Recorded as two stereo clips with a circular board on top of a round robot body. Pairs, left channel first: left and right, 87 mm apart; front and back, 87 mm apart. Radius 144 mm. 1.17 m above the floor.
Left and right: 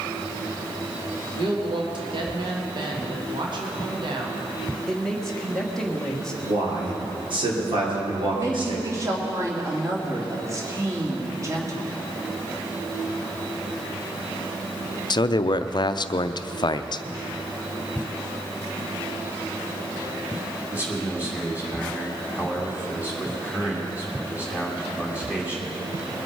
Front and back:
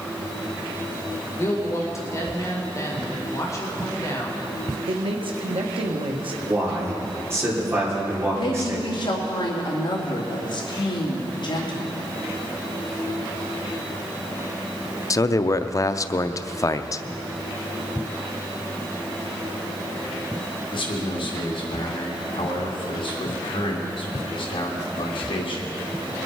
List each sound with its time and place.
1.4 s a woman speaking: 55° right, 2 m
4.9 s a man speaking: 175° left, 1.3 m
6.4 s a man speaking: 120° right, 3.5 m
8.4 s a woman speaking: 35° right, 2.5 m
15.1 s a man speaking: 50° left, 0.5 m
20.7 s a man speaking: 15° right, 2.5 m